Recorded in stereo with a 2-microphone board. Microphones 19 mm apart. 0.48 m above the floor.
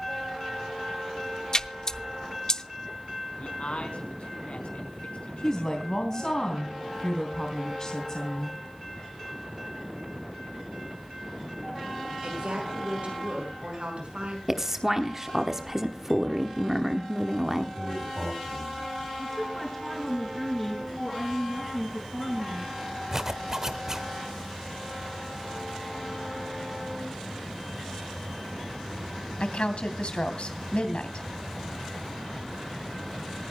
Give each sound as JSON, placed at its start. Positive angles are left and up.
{"t": 1.5, "sound": "a splash", "side_deg": 30, "distance_m": 0.6}
{"t": 3.4, "sound": "a man speaking", "side_deg": 65, "distance_m": 5.0}
{"t": 5.4, "sound": "a woman speaking", "side_deg": 35, "distance_m": 3.5}
{"t": 12.2, "sound": "a woman speaking", "side_deg": -60, "distance_m": 6.5}
{"t": 14.5, "sound": "a woman speaking", "side_deg": -20, "distance_m": 1.0}
{"t": 17.8, "sound": "a man speaking", "side_deg": -75, "distance_m": 6.0}
{"t": 19.2, "sound": "a woman speaking", "side_deg": 10, "distance_m": 4.5}
{"t": 23.1, "sound": "a zipper", "side_deg": -20, "distance_m": 1.0}
{"t": 29.4, "sound": "a woman speaking", "side_deg": 55, "distance_m": 2.5}